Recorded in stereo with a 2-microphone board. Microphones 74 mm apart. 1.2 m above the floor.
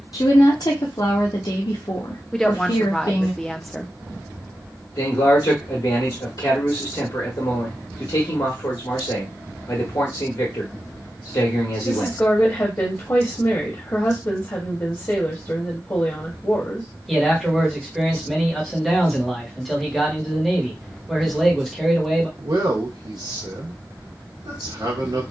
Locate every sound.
0.1 s a woman speaking: 65° left (ahead or behind), 0.6 m
2.3 s a woman speaking: 10° left (ahead or behind), 0.5 m
5.0 s a man speaking: 70° left (ahead or behind), 1.4 m
11.8 s a woman speaking: 40° left (ahead or behind), 0.8 m
17.1 s a man speaking: centre (ahead or behind), 1.3 m
22.4 s a man speaking: 60° right (ahead or behind), 0.9 m